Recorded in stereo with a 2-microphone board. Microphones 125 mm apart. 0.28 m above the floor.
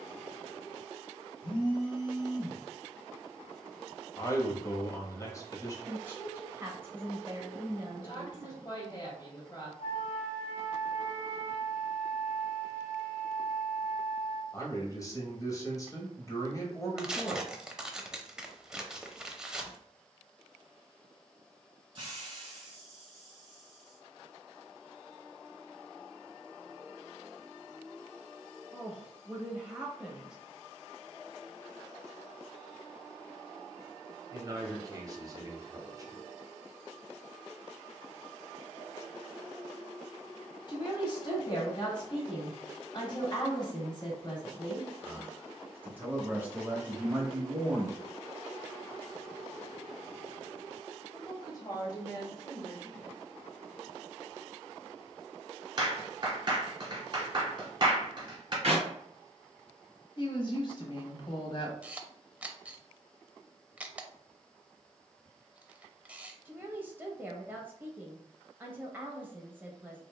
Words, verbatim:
I would go on an expedition. The chimp cat is invariably known to Darwin was listen. quite happy in the process. I'm ready to sing this instant, during it, or before it. Oh, what had happened? In neither case is it intelligent. She merely stood there without speaking, until Allison said pleasantly, ah, the telegraph still active, you might be warned. The whole guitar demands similar treatment. He was used to being pulled out. She merely stood there without speaking, until Allison said pleasantly,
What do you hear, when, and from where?
1.4 s a phone buzzing: 40° left (ahead or behind), 1.0 m
4.2 s a man speaking: 25° left (ahead or behind), 1.0 m
5.8 s a woman speaking: 20° right (ahead or behind), 1.0 m
8.0 s a woman speaking: 35° left (ahead or behind), 1.4 m
9.8 s a flute: 60° left (ahead or behind), 0.7 m
14.5 s a man speaking: 25° left (ahead or behind), 1.1 m
17.0 s tearing paper: 5° right (ahead or behind), 0.6 m
21.9 s a hiss: 40° right (ahead or behind), 2 m
28.7 s a woman speaking: 5° right (ahead or behind), 1.0 m
34.3 s a man speaking: 30° right (ahead or behind), 1.0 m
40.7 s a woman speaking: 40° left (ahead or behind), 1.8 m
45.0 s a man speaking: 15° right (ahead or behind), 1.0 m
51.1 s a woman speaking: 30° left (ahead or behind), 1.5 m
55.8 s a clap: 40° right (ahead or behind), 2 m
58.6 s a clap: 55° right (ahead or behind), 1.9 m
60.2 s a woman speaking: 40° left (ahead or behind), 1.3 m
61.8 s a camera shutter: 10° right (ahead or behind), 0.5 m
66.5 s a woman speaking: 15° right (ahead or behind), 0.9 m